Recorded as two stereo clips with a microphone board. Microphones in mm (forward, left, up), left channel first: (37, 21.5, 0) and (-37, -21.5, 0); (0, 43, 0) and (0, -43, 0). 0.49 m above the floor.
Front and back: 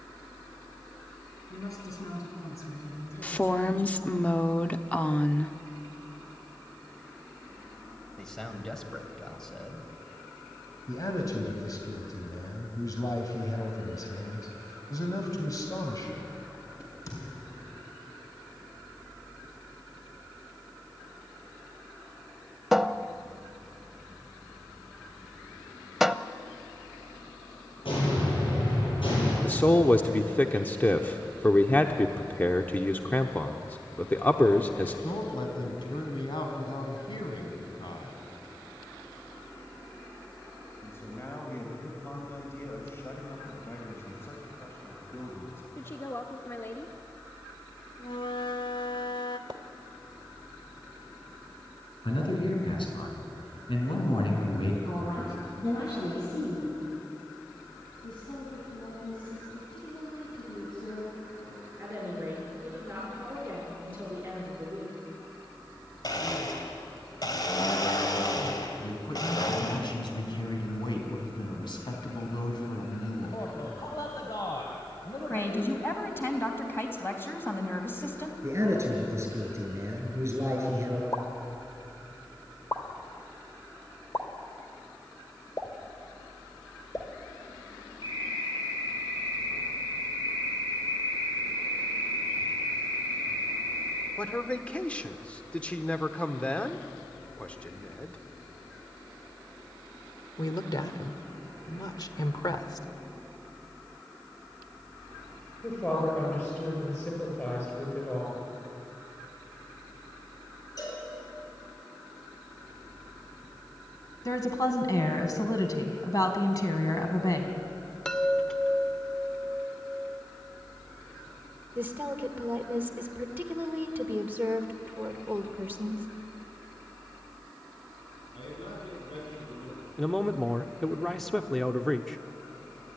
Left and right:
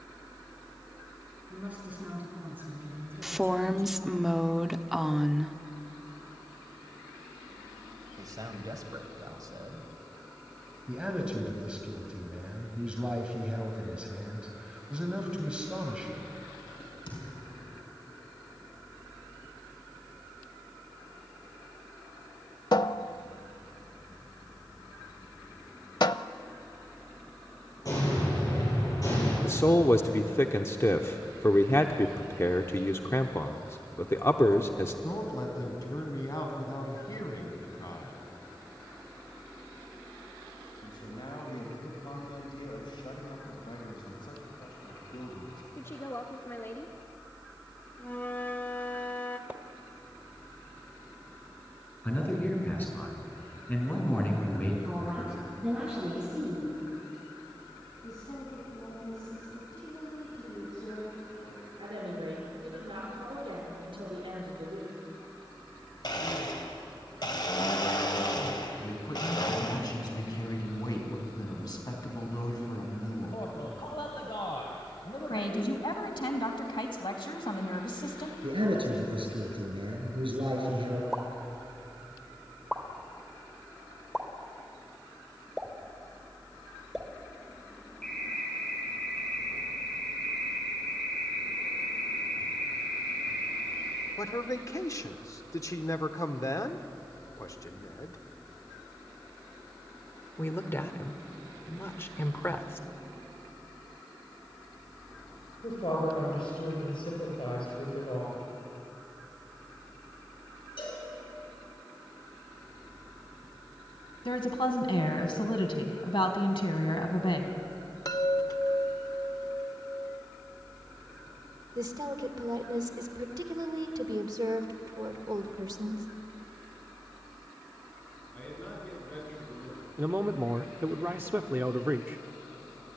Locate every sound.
1.5 s a woman speaking: 15° right, 6 m; by 4.2 s 45° right, 3 m
3.2 s a woman speaking: 5° right, 0.8 m
8.2 s a man speaking: 50° right, 3 m
10.9 s a man speaking: 10° right, 2.5 m
16.8 s a crack: 80° left, 6 m
22.7 s a cupboard door: 125° left, 0.6 m
27.9 s an explosion: 45° left, 10 m
29.4 s a man speaking: 80° left, 0.9 m
35.0 s a man speaking: 50° left, 4.5 m
40.8 s a man speaking: 90° left, 3 m
45.8 s a woman speaking: 60° left, 1.1 m
48.0 s a flute: 20° left, 0.9 m
49.5 s a splash: 155° right, 1.3 m
52.0 s a man speaking: 20° left, 5 m
54.8 s a woman speaking: 15° right, 9.5 m
58.0 s a woman speaking: 45° left, 4.5 m
61.8 s a woman speaking: 80° right, 6.5 m
66.0 s a blender: 65° left, 2.5 m
68.8 s a man speaking: 55° left, 4.5 m
73.3 s a man speaking: 70° left, 3 m
75.3 s a woman speaking: 90° left, 3.5 m
78.4 s a man speaking: 90° right, 8 m
81.1 s a pop: 5° right, 2.0 m
88.0 s an alarm: 10° left, 7.5 m
94.2 s a man speaking: 95° left, 1.1 m
100.4 s a woman speaking: 40° left, 1.4 m
105.6 s a woman speaking: 95° left, 8.5 m
110.8 s a cowbell: 75° left, 5 m
114.2 s a woman speaking: 75° left, 3 m
118.0 s a chime: 110° left, 1.0 m
121.8 s a woman speaking: 90° right, 1.8 m
128.3 s a man speaking: 20° left, 8 m
130.0 s a man speaking: 55° right, 0.7 m